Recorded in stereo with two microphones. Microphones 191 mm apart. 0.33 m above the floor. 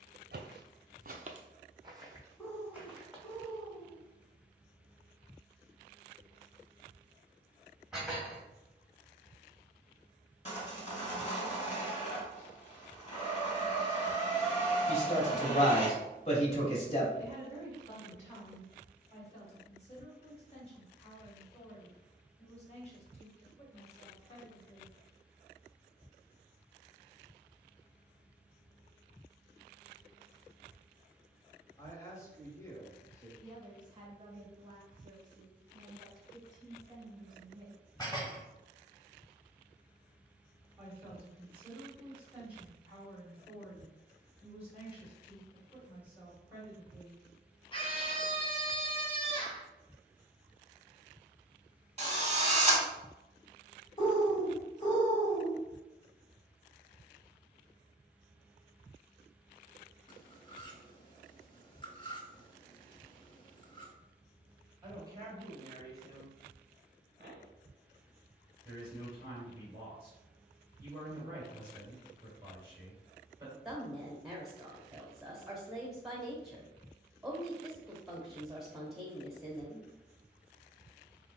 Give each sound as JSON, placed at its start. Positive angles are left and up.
{"t": 0.3, "sound": "footsteps", "side_deg": -60, "distance_m": 0.6}
{"t": 2.4, "sound": "a bird", "side_deg": 5, "distance_m": 1.5}
{"t": 7.9, "sound": "dishes clattering", "side_deg": -5, "distance_m": 1.4}
{"t": 10.4, "sound": "sawing", "side_deg": 35, "distance_m": 1.2}
{"t": 14.9, "sound": "a man speaking", "side_deg": 35, "distance_m": 1.3}
{"t": 17.2, "sound": "a woman speaking", "side_deg": 30, "distance_m": 1.1}
{"t": 19.1, "sound": "a woman speaking", "side_deg": 35, "distance_m": 1.6}
{"t": 31.8, "sound": "a man speaking", "side_deg": 15, "distance_m": 1.2}
{"t": 33.4, "sound": "a woman speaking", "side_deg": -25, "distance_m": 1.2}
{"t": 38.0, "sound": "dishes clattering", "side_deg": 20, "distance_m": 1.0}
{"t": 40.8, "sound": "a woman speaking", "side_deg": -10, "distance_m": 1.9}
{"t": 47.7, "sound": "a scream", "side_deg": 25, "distance_m": 0.9}
{"t": 52.0, "sound": "a drill", "side_deg": -35, "distance_m": 1.0}
{"t": 54.0, "sound": "a bird", "side_deg": 25, "distance_m": 1.5}
{"t": 60.1, "sound": "cutlery clinking", "side_deg": 25, "distance_m": 0.8}
{"t": 64.8, "sound": "a woman speaking", "side_deg": -20, "distance_m": 1.8}
{"t": 67.2, "sound": "a pop", "side_deg": -60, "distance_m": 0.8}
{"t": 68.7, "sound": "a man speaking", "side_deg": -15, "distance_m": 1.9}
{"t": 73.7, "sound": "a woman speaking", "side_deg": 0, "distance_m": 0.9}